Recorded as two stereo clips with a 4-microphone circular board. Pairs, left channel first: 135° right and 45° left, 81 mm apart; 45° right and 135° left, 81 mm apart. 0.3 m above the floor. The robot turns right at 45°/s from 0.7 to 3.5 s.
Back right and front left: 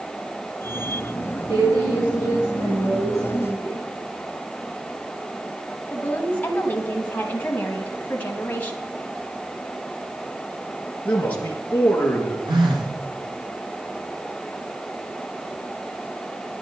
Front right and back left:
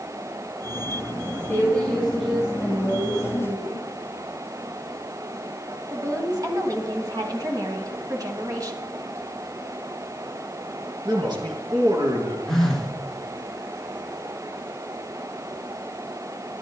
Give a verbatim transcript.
Daily uses and low sensitivity. The Boones and the Lincolns had intermarried for generations. There must be order in this.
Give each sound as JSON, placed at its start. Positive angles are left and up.
{"t": 1.5, "sound": "a woman speaking", "azimuth_deg": 15, "distance_m": 2.5}
{"t": 5.9, "sound": "a woman speaking", "azimuth_deg": 160, "distance_m": 2.5}
{"t": 11.1, "sound": "a man speaking", "azimuth_deg": 155, "distance_m": 3.5}
{"t": 12.5, "sound": "a phone buzzing", "azimuth_deg": 40, "distance_m": 4.0}